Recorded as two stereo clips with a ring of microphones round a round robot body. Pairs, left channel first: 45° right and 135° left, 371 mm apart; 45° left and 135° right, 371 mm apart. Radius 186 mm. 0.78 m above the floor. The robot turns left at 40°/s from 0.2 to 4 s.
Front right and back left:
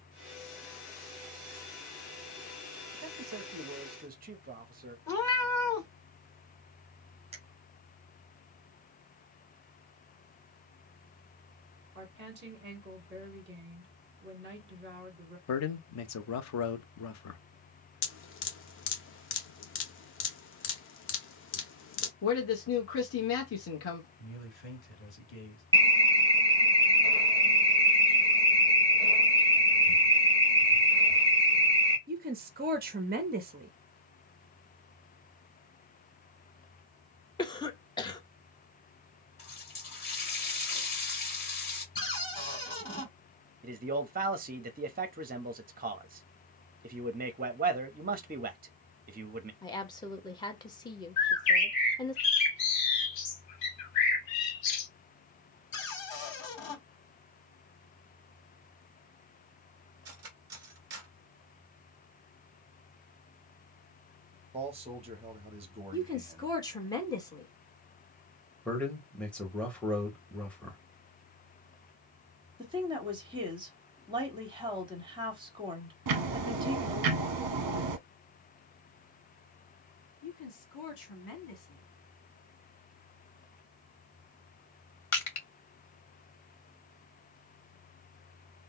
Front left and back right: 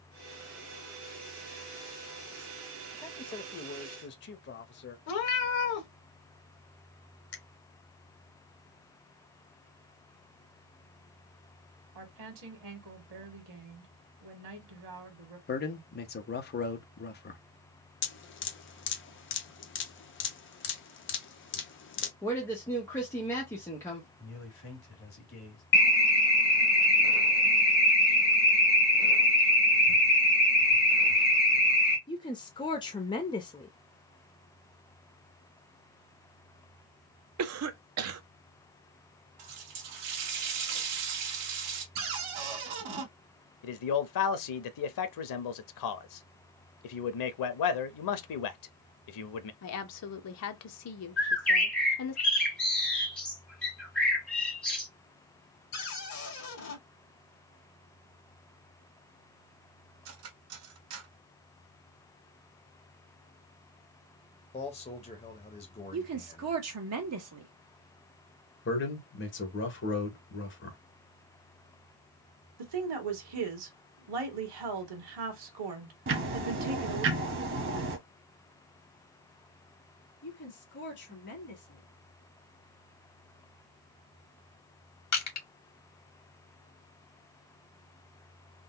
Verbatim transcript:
Captain said a few words to his chief officer. Our panting ankle barely gained when night devoured the river. Burden makes a rough road rougher. Where did this new Christy Mathewson come? He nearly fainted as he gazed. You can score tremendously. It is the old fallacy that the effect resembles its cause. If you would make wet weather, you must be wet. If you would ma- I absolutely had to see you, she said. And the All soldier held out his gourd. You can hand. Score tremendously. Burden makes a rough road rougher. The thing that was his, lightly held and half scorned, had been taken away. You can score tremendously.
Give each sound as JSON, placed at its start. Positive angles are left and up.
{"t": 2.9, "sound": "a man speaking", "azimuth_deg": 125, "distance_m": 0.7}
{"t": 5.1, "sound": "a cat meowing", "azimuth_deg": 35, "distance_m": 1.2}
{"t": 7.3, "sound": "a finger snap", "azimuth_deg": 75, "distance_m": 0.8}
{"t": 11.9, "sound": "a woman speaking", "azimuth_deg": -165, "distance_m": 1.6}
{"t": 15.5, "sound": "a man speaking", "azimuth_deg": -10, "distance_m": 0.6}
{"t": 18.0, "sound": "dripping", "azimuth_deg": 0, "distance_m": 0.8}
{"t": 22.2, "sound": "a man speaking", "azimuth_deg": -35, "distance_m": 0.9}
{"t": 24.2, "sound": "a man speaking", "azimuth_deg": -10, "distance_m": 2.0}
{"t": 25.7, "sound": "an alarm", "azimuth_deg": 20, "distance_m": 1.2}
{"t": 32.1, "sound": "a woman speaking", "azimuth_deg": 105, "distance_m": 0.5}
{"t": 37.4, "sound": "a cough", "azimuth_deg": -120, "distance_m": 0.5}
{"t": 39.4, "sound": "a running tap", "azimuth_deg": -110, "distance_m": 1.5}
{"t": 42.0, "sound": "a cupboard door", "azimuth_deg": -125, "distance_m": 1.8}
{"t": 43.6, "sound": "a man speaking", "azimuth_deg": 70, "distance_m": 0.6}
{"t": 49.6, "sound": "a woman speaking", "azimuth_deg": 30, "distance_m": 0.7}
{"t": 51.2, "sound": "a bird", "azimuth_deg": -45, "distance_m": 1.2}
{"t": 55.7, "sound": "a cupboard door", "azimuth_deg": -5, "distance_m": 1.7}
{"t": 60.0, "sound": "cutlery clinking", "azimuth_deg": -170, "distance_m": 1.5}
{"t": 64.5, "sound": "a man speaking", "azimuth_deg": 90, "distance_m": 0.8}
{"t": 65.9, "sound": "a woman speaking", "azimuth_deg": -120, "distance_m": 1.0}
{"t": 68.7, "sound": "a man speaking", "azimuth_deg": 40, "distance_m": 1.0}
{"t": 72.6, "sound": "a woman speaking", "azimuth_deg": -150, "distance_m": 1.4}
{"t": 76.1, "sound": "ticking", "azimuth_deg": 165, "distance_m": 0.8}
{"t": 80.2, "sound": "a woman speaking", "azimuth_deg": -15, "distance_m": 2.0}
{"t": 85.1, "sound": "crushing", "azimuth_deg": 0, "distance_m": 2.0}